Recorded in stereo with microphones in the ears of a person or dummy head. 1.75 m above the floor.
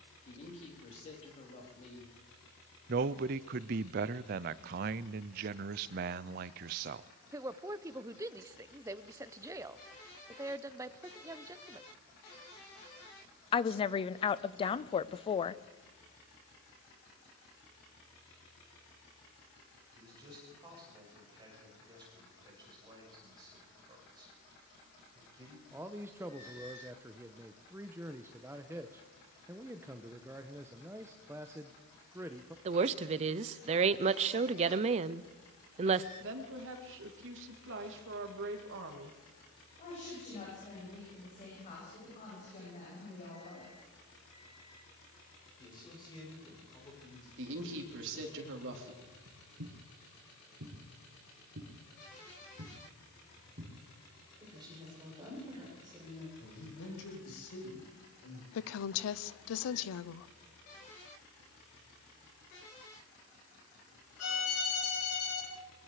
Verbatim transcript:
Nobody could be better than a kind and generous man like yourself. If it were poor people who did these things, they would be sent to jail. But they are done by pleasant young gentlemen. I was never even out of Downport before. It is just impossible for a casual pedestrian to catch his ways in these sleepy boats. All these troubles arose after he had made three journeys without a hitch, and we had come to regard him as a nice, placid, gritty... The worst of it is, there ain't much show to get a man. Unless... Then perhaps a few supplies for our brave army. Why should you not spend a week in the same house with the honest young man whom we all love? The associated and probably... The innkeeper said to her roughly, because she has well done for her, Selina. He entered the city. The Countess de Santiago.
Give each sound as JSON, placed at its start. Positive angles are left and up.
{"t": 0.2, "sound": "a woman speaking", "side_deg": 35, "distance_m": 4.0}
{"t": 2.9, "sound": "a man speaking", "side_deg": -40, "distance_m": 0.5}
{"t": 7.3, "sound": "a woman speaking", "side_deg": -15, "distance_m": 0.8}
{"t": 13.5, "sound": "a woman speaking", "side_deg": 25, "distance_m": 0.6}
{"t": 19.9, "sound": "a man speaking", "side_deg": -25, "distance_m": 7.5}
{"t": 25.7, "sound": "a man speaking", "side_deg": -15, "distance_m": 0.9}
{"t": 32.6, "sound": "a woman speaking", "side_deg": -35, "distance_m": 0.6}
{"t": 36.2, "sound": "a woman speaking", "side_deg": -65, "distance_m": 2.5}
{"t": 39.8, "sound": "a woman speaking", "side_deg": 40, "distance_m": 8.5}
{"t": 45.6, "sound": "a man speaking", "side_deg": 20, "distance_m": 7.5}
{"t": 47.4, "sound": "a woman speaking", "side_deg": -65, "distance_m": 3.5}
{"t": 49.0, "sound": "footsteps", "side_deg": -65, "distance_m": 4.5}
{"t": 54.4, "sound": "a woman speaking", "side_deg": -25, "distance_m": 8.0}
{"t": 56.4, "sound": "a man speaking", "side_deg": 90, "distance_m": 10.0}
{"t": 58.5, "sound": "a woman speaking", "side_deg": 75, "distance_m": 0.8}
{"t": 64.2, "sound": "a violin", "side_deg": 85, "distance_m": 9.5}